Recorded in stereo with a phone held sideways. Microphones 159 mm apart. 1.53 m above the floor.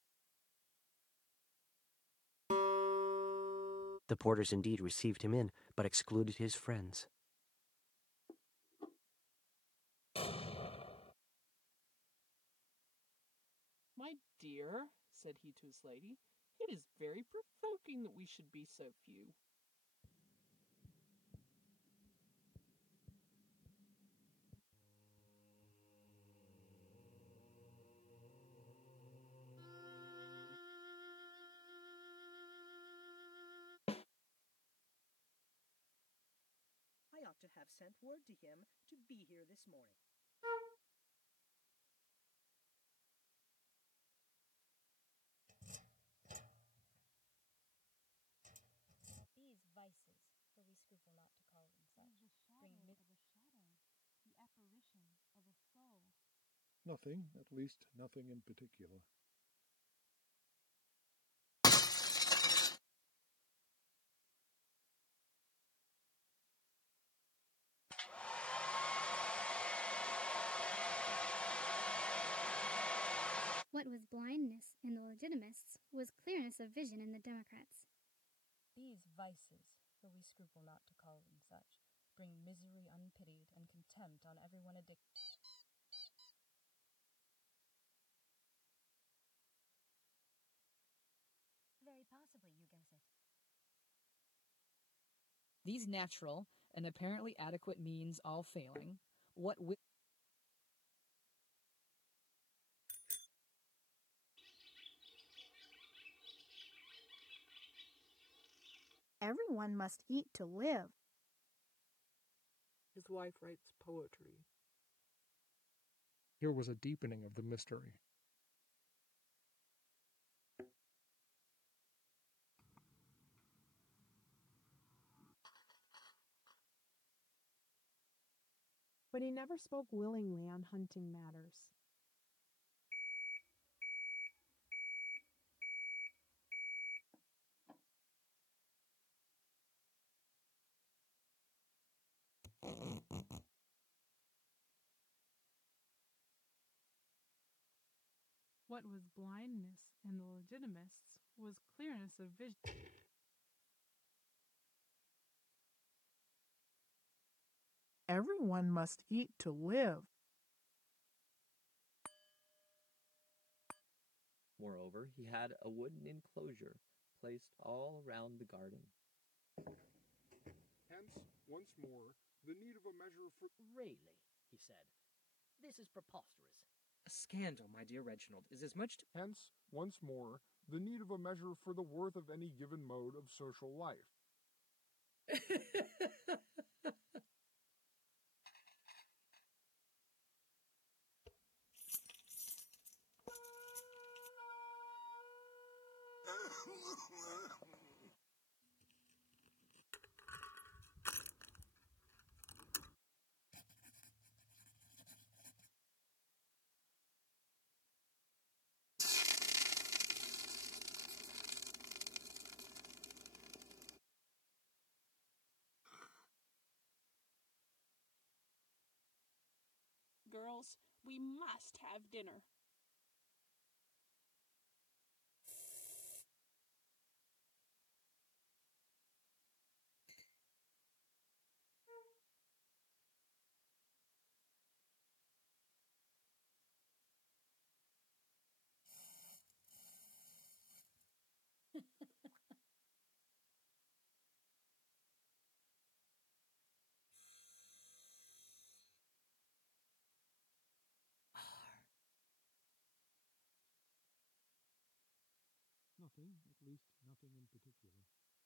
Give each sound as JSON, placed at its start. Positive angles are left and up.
{"t": 2.5, "sound": "a guitar", "side_deg": -50}
{"t": 4.1, "sound": "a man speaking", "side_deg": 5}
{"t": 8.3, "sound": "dishes clattering", "side_deg": 35}
{"t": 10.2, "sound": "an explosion", "side_deg": 40}
{"t": 14.0, "sound": "a woman speaking", "side_deg": -45}
{"t": 20.0, "sound": "tapping", "side_deg": 35}
{"t": 24.7, "sound": "singing", "side_deg": 50}
{"t": 29.6, "sound": "a violin", "side_deg": -25}
{"t": 33.9, "sound": "a snare drum", "side_deg": 40}
{"t": 37.1, "sound": "a man speaking", "side_deg": 85}
{"t": 40.4, "sound": "a flute", "side_deg": -25}
{"t": 45.5, "sound": "a cupboard door", "side_deg": -55}
{"t": 49.4, "sound": "a woman speaking", "side_deg": 40}
{"t": 52.0, "sound": "a woman speaking", "side_deg": 5}
{"t": 56.9, "sound": "a man speaking", "side_deg": -70}
{"t": 61.6, "sound": "breaking glass", "side_deg": 25}
{"t": 67.9, "sound": "a hair dryer", "side_deg": 5}
{"t": 73.7, "sound": "a woman speaking", "side_deg": -65}
{"t": 78.8, "sound": "a woman speaking", "side_deg": 30}
{"t": 85.2, "sound": "a squeak", "side_deg": -40}
{"t": 91.8, "sound": "a woman speaking", "side_deg": -5}
{"t": 95.7, "sound": "a man speaking", "side_deg": 35}
{"t": 98.8, "sound": "a thud", "side_deg": 10}
{"t": 102.9, "sound": "a bicycle bell", "side_deg": -60}
{"t": 104.4, "sound": "a bird", "side_deg": 0}
{"t": 109.2, "sound": "a woman speaking", "side_deg": -20}
{"t": 113.0, "sound": "a woman speaking", "side_deg": 15}
{"t": 116.4, "sound": "a man speaking", "side_deg": 70}
{"t": 120.6, "sound": "a thud", "side_deg": -15}
{"t": 122.6, "sound": "a sliding door", "side_deg": 0}
{"t": 125.5, "sound": "dishes clattering", "side_deg": 25}
{"t": 129.1, "sound": "a woman speaking", "side_deg": 25}
{"t": 132.9, "sound": "an alarm clock", "side_deg": 15}
{"t": 137.1, "sound": "dishes clattering", "side_deg": -5}
{"t": 142.4, "sound": "tape being pulled", "side_deg": 20}
{"t": 148.7, "sound": "a woman speaking", "side_deg": 10}
{"t": 152.6, "sound": "a gunshot", "side_deg": -55}
{"t": 158.1, "sound": "a woman speaking", "side_deg": -15}
{"t": 162.1, "sound": "a chime", "side_deg": 5}
{"t": 164.6, "sound": "a man speaking", "side_deg": -80}
{"t": 169.6, "sound": "footsteps", "side_deg": -65}
{"t": 170.9, "sound": "a man speaking", "side_deg": 85}
{"t": 173.6, "sound": "a man speaking", "side_deg": -10}
{"t": 177.1, "sound": "a man speaking", "side_deg": 85}
{"t": 179.1, "sound": "a man speaking", "side_deg": 30}
{"t": 185.3, "sound": "a giggle", "side_deg": -70}
{"t": 188.5, "sound": "dishes clattering", "side_deg": 85}
{"t": 191.3, "sound": "keys jangling", "side_deg": 40}
{"t": 193.3, "sound": "a flute", "side_deg": 35}
{"t": 196.2, "sound": "a cough", "side_deg": 20}
{"t": 198.6, "sound": "tearing paper", "side_deg": 50}
{"t": 199.9, "sound": "crushing", "side_deg": 15}
{"t": 203.5, "sound": "writing", "side_deg": 60}
{"t": 209.0, "sound": "frying", "side_deg": -20}
{"t": 215.8, "sound": "a cough", "side_deg": -5}
{"t": 220.3, "sound": "a woman speaking", "side_deg": 45}
{"t": 225.4, "sound": "a hiss", "side_deg": -60}
{"t": 230.1, "sound": "a clink", "side_deg": 35}
{"t": 231.9, "sound": "a flute", "side_deg": 40}
{"t": 238.8, "sound": "a splash", "side_deg": 65}
{"t": 241.7, "sound": "a giggle", "side_deg": -35}
{"t": 247.1, "sound": "sawing", "side_deg": 40}
{"t": 251.3, "sound": "whispering", "side_deg": 70}
{"t": 256.0, "sound": "a man speaking", "side_deg": 35}